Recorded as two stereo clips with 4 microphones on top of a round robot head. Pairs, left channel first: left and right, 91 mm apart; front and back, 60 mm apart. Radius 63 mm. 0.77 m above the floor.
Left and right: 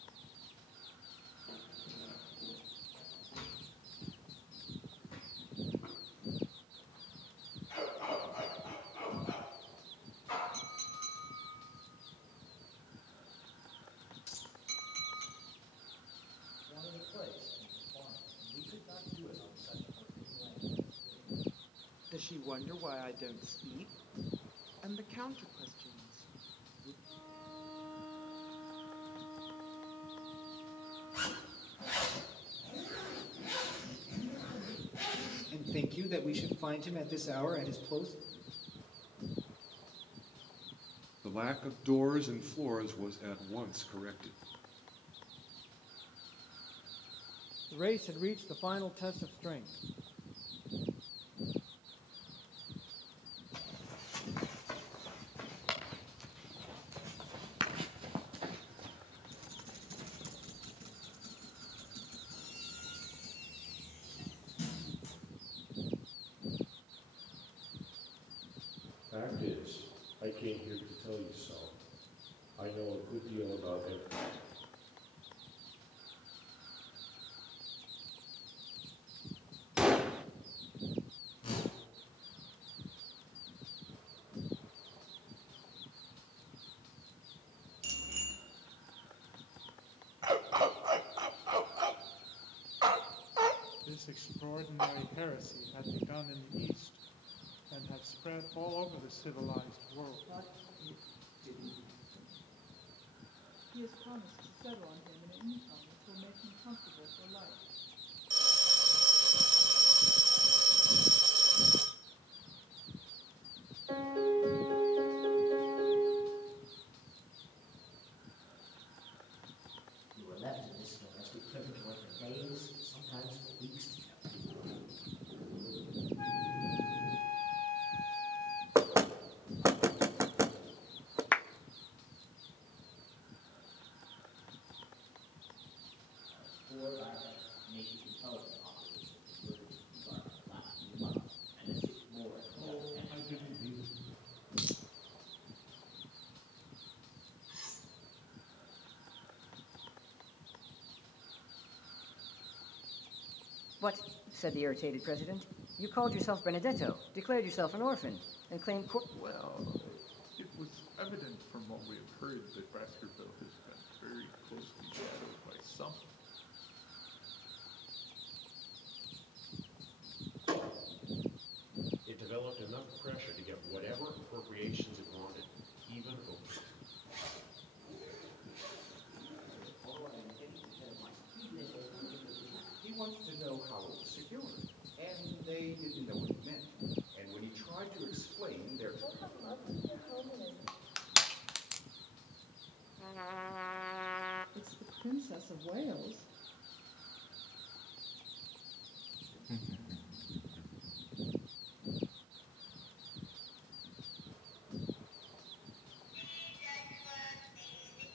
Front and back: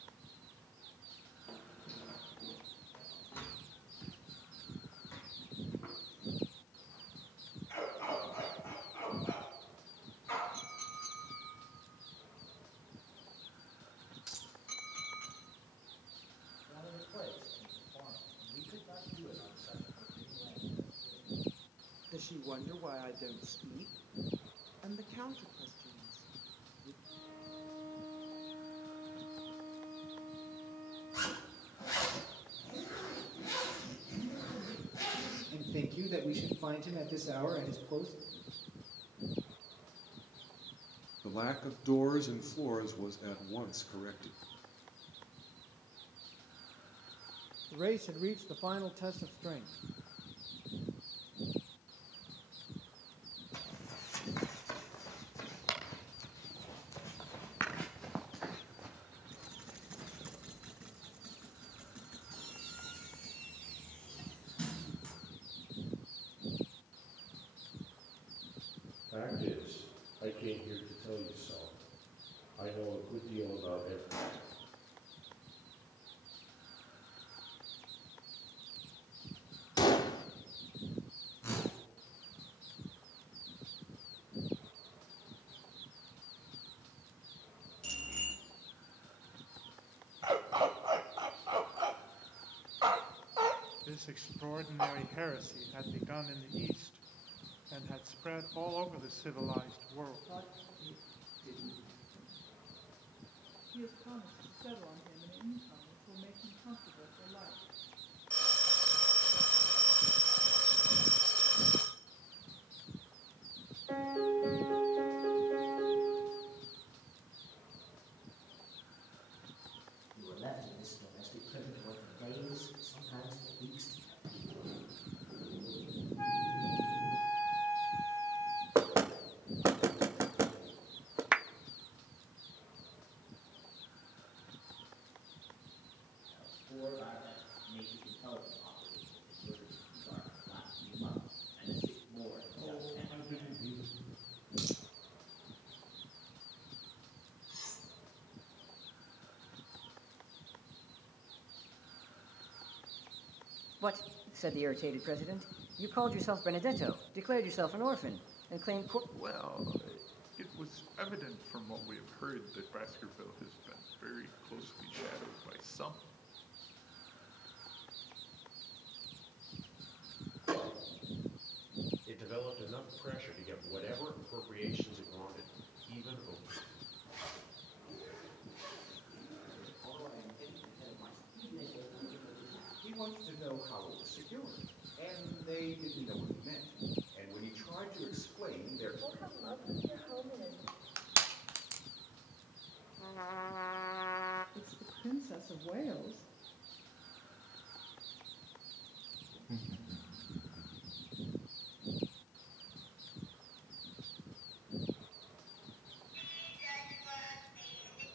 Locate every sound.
1.5 s footsteps: 65° left, 1.9 m; by 7.0 s 35° left, 4 m
7.7 s a dog barking: 35° left, 7.5 m
10.5 s a clink: 80° right, 5 m
14.3 s a dropped coin: 95° left, 3.5 m
16.7 s a man speaking: 35° left, 5 m
22.1 s a woman speaking: 165° right, 1.0 m
27.0 s a violin: 5° right, 9.5 m
31.1 s a zipper: 20° left, 3.5 m
35.5 s a man speaking: 175° left, 2 m
41.2 s a man speaking: 10° right, 1.0 m
47.7 s a man speaking: 160° left, 0.5 m
53.5 s footsteps: 30° left, 2 m; by 60.3 s 115° right, 1.9 m
59.3 s typing on a keyboard: 110° right, 5.5 m
62.3 s a squeak: 70° left, 2.5 m
69.1 s a man speaking: 35° right, 4 m
74.1 s a gunshot: 20° left, 1.6 m
79.8 s a gunshot: 5° right, 0.6 m
81.4 s a whoosh: 40° left, 2.5 m
87.8 s a bicycle bell: 85° right, 3.5 m
90.2 s a dog barking: 130° right, 0.9 m
93.9 s a man speaking: 105° left, 1.1 m
100.3 s a woman speaking: 60° right, 6 m
103.7 s a woman speaking: 120° right, 1.3 m
108.3 s a bell: 70° right, 0.5 m
113.9 s a piano: 120° right, 2 m
120.2 s a man speaking: 15° left, 8 m
124.2 s a sliding door: 140° right, 1.6 m
126.2 s a flute: 35° left, 2 m
128.8 s knocking: 145° right, 0.8 m
131.3 s a clap: 135° left, 0.5 m
136.3 s a man speaking: 15° right, 5 m
142.6 s a man speaking: 15° right, 9.5 m
144.6 s a dropped coin: 160° right, 1.0 m
147.5 s cutlery clinking: 10° right, 2.5 m
153.8 s a man speaking: 145° left, 0.8 m
159.1 s a man speaking: 80° left, 1.3 m
164.9 s a gunshot: 75° right, 3.5 m
170.5 s a thud: 125° right, 3 m
172.1 s a man speaking: 90° right, 2.5 m
176.5 s a zipper: 65° right, 4.5 m
179.8 s a man speaking: 40° left, 6.5 m
181.3 s a woman speaking: 5° left, 8 m
182.8 s a man speaking: 45° right, 3.5 m
189.0 s a woman speaking: 110° left, 4.5 m
190.7 s crushing: 175° right, 1.0 m
193.0 s a trumpet: 10° left, 0.6 m
194.6 s a woman speaking: 70° right, 1.0 m
199.3 s laughter: 165° left, 1.4 m
206.1 s singing: 55° left, 5.5 m